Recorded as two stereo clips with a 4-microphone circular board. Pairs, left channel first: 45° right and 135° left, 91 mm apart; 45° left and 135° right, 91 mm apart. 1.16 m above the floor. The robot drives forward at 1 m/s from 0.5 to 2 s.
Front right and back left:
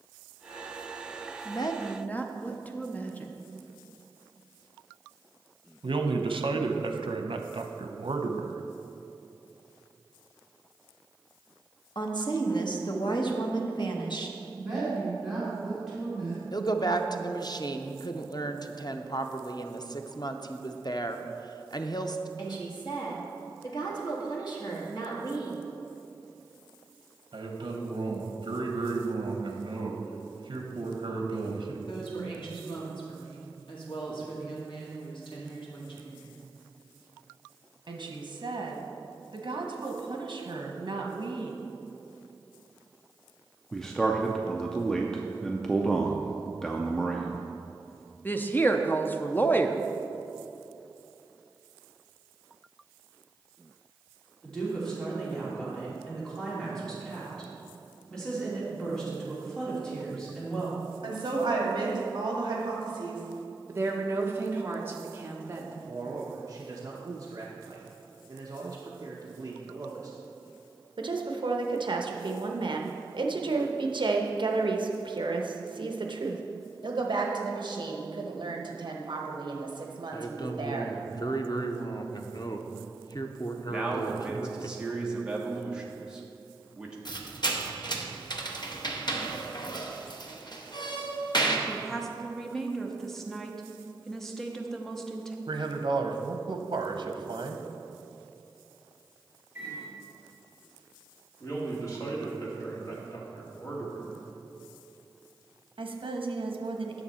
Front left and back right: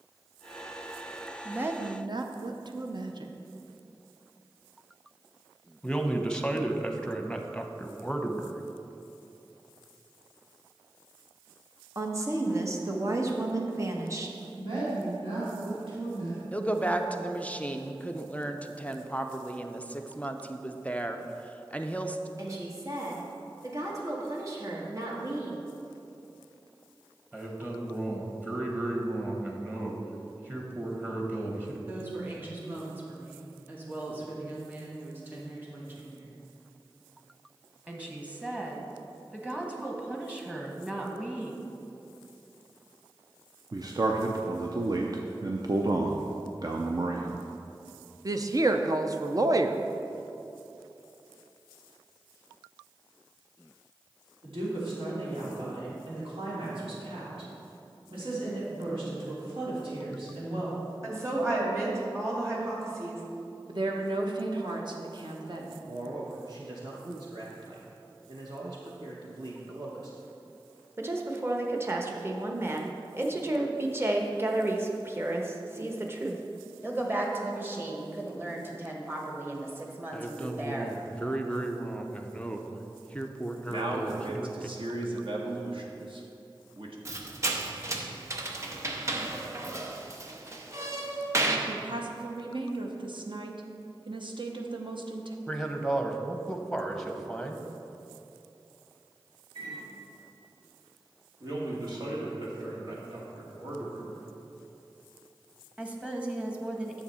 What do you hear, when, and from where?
1.4 s a woman speaking: 55° right, 0.7 m; by 3.4 s 115° right, 0.6 m
5.8 s a man speaking: 125° left, 0.7 m
11.9 s a woman speaking: 80° right, 1.1 m
14.5 s a woman speaking: 140° right, 3 m
16.5 s a woman speaking: 25° right, 0.5 m
22.4 s a woman speaking: 80° right, 1.8 m
27.3 s a man speaking: 155° left, 1.3 m
31.9 s a woman speaking: 65° right, 1.9 m
37.9 s a woman speaking: 150° left, 1.3 m
43.7 s a man speaking: 130° right, 0.5 m
48.2 s a woman speaking: 110° right, 0.5 m
54.4 s a woman speaking: 130° right, 3 m
61.0 s a woman speaking: 170° left, 2.5 m
63.7 s a woman speaking: 160° right, 1.2 m
65.9 s a man speaking: 175° right, 0.8 m
71.0 s a woman speaking: 160° left, 0.9 m
76.8 s a woman speaking: 160° left, 1.3 m
80.1 s a man speaking: 25° right, 0.6 m
83.7 s a man speaking: 145° right, 1.3 m
87.0 s a squeak: 80° right, 0.8 m
91.7 s a woman speaking: 130° right, 0.9 m
95.5 s a man speaking: 130° left, 0.8 m
99.5 s a microwave: 160° right, 2.5 m
101.4 s a man speaking: 95° right, 2 m
105.8 s a woman speaking: 150° left, 1.1 m